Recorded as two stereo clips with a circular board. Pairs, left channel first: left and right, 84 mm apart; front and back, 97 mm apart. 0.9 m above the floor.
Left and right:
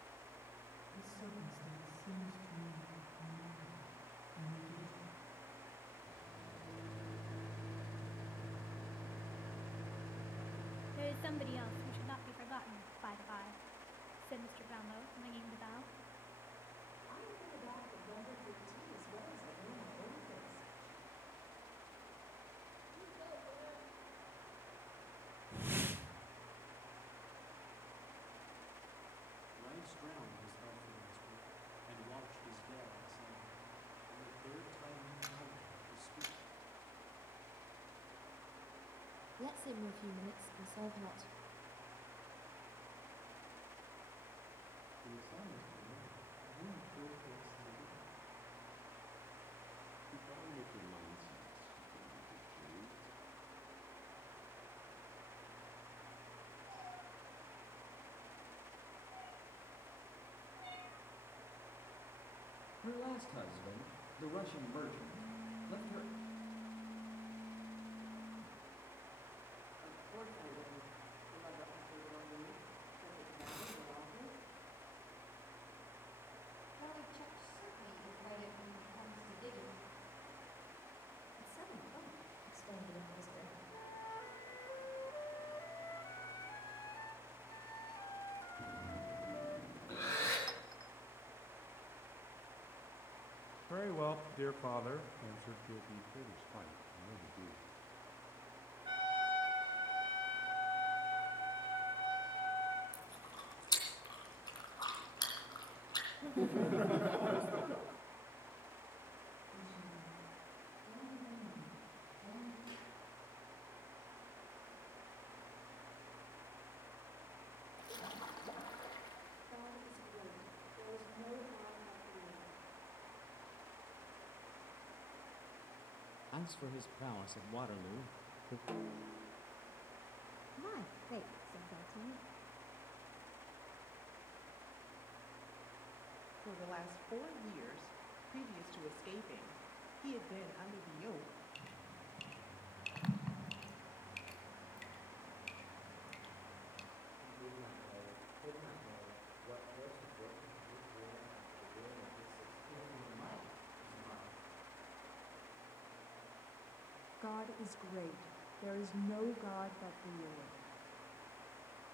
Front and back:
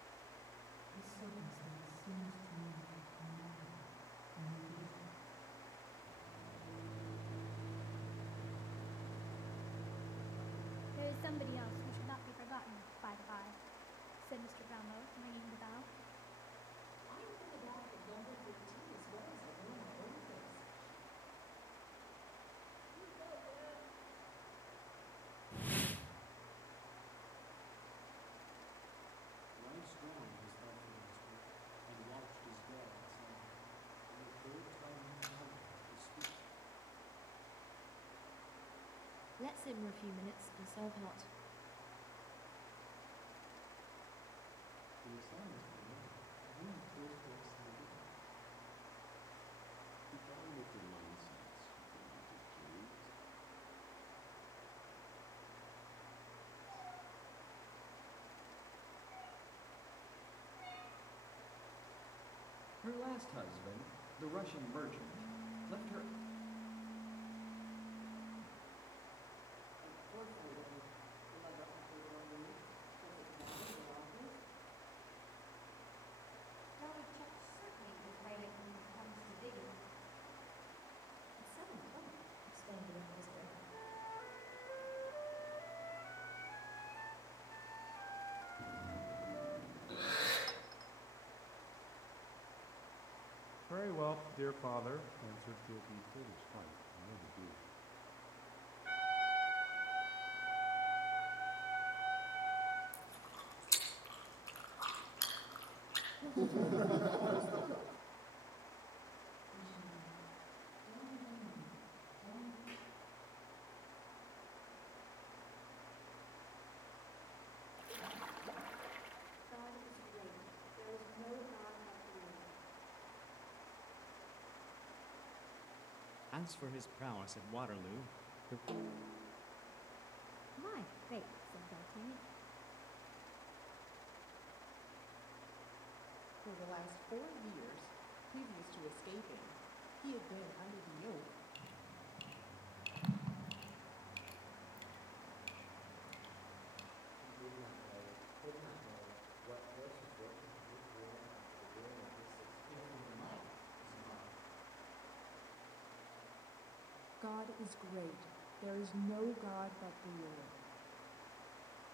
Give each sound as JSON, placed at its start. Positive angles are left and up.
{"t": 0.9, "sound": "a man speaking", "azimuth_deg": 130, "distance_m": 4.5}
{"t": 6.1, "sound": "a microwave", "azimuth_deg": -5, "distance_m": 3.0}
{"t": 11.0, "sound": "a woman speaking", "azimuth_deg": 30, "distance_m": 0.9}
{"t": 17.1, "sound": "a woman speaking", "azimuth_deg": 30, "distance_m": 4.0}
{"t": 22.9, "sound": "a child speaking", "azimuth_deg": -115, "distance_m": 1.5}
{"t": 25.5, "sound": "a whoosh", "azimuth_deg": -55, "distance_m": 0.5}
{"t": 29.6, "sound": "a man speaking", "azimuth_deg": 175, "distance_m": 2.0}
{"t": 35.2, "sound": "a camera shutter", "azimuth_deg": -50, "distance_m": 1.3}
{"t": 39.4, "sound": "a woman speaking", "azimuth_deg": -100, "distance_m": 0.9}
{"t": 45.0, "sound": "a man speaking", "azimuth_deg": -160, "distance_m": 2.5}
{"t": 50.1, "sound": "a man speaking", "azimuth_deg": -25, "distance_m": 1.4}
{"t": 56.7, "sound": "a cat meowing", "azimuth_deg": -80, "distance_m": 8.0}
{"t": 62.8, "sound": "a man speaking", "azimuth_deg": 100, "distance_m": 1.3}
{"t": 65.1, "sound": "a phone buzzing", "azimuth_deg": 65, "distance_m": 3.5}
{"t": 69.8, "sound": "a woman speaking", "azimuth_deg": -165, "distance_m": 2.5}
{"t": 73.4, "sound": "tearing paper", "azimuth_deg": -5, "distance_m": 3.5}
{"t": 76.8, "sound": "a woman speaking", "azimuth_deg": 60, "distance_m": 5.5}
{"t": 81.4, "sound": "a woman speaking", "azimuth_deg": 140, "distance_m": 4.0}
{"t": 83.7, "sound": "a flute", "azimuth_deg": 55, "distance_m": 1.6}
{"t": 88.6, "sound": "breathing", "azimuth_deg": 30, "distance_m": 8.0}
{"t": 90.5, "sound": "a clink", "azimuth_deg": 40, "distance_m": 1.2}
{"t": 93.7, "sound": "a man speaking", "azimuth_deg": 40, "distance_m": 0.7}
{"t": 96.1, "sound": "a man speaking", "azimuth_deg": 180, "distance_m": 0.8}
{"t": 98.8, "sound": "a trumpet", "azimuth_deg": -105, "distance_m": 3.0}
{"t": 102.9, "sound": "chewing", "azimuth_deg": 55, "distance_m": 3.0}
{"t": 106.2, "sound": "laughter", "azimuth_deg": -155, "distance_m": 0.5}
{"t": 109.5, "sound": "a woman speaking", "azimuth_deg": -35, "distance_m": 9.5}
{"t": 112.7, "sound": "a clap", "azimuth_deg": -75, "distance_m": 9.0}
{"t": 117.8, "sound": "a splash", "azimuth_deg": 105, "distance_m": 0.9}
{"t": 119.5, "sound": "a woman speaking", "azimuth_deg": -75, "distance_m": 2.5}
{"t": 126.3, "sound": "a man speaking", "azimuth_deg": 85, "distance_m": 0.6}
{"t": 128.7, "sound": "a snare drum", "azimuth_deg": -160, "distance_m": 0.7}
{"t": 130.6, "sound": "a woman speaking", "azimuth_deg": 55, "distance_m": 0.6}
{"t": 136.4, "sound": "a woman speaking", "azimuth_deg": 15, "distance_m": 1.3}
{"t": 141.6, "sound": "dripping", "azimuth_deg": 170, "distance_m": 1.7}
{"t": 147.2, "sound": "a man speaking", "azimuth_deg": -130, "distance_m": 2.5}
{"t": 152.7, "sound": "a man speaking", "azimuth_deg": -20, "distance_m": 7.0}
{"t": 157.2, "sound": "a woman speaking", "azimuth_deg": 140, "distance_m": 0.9}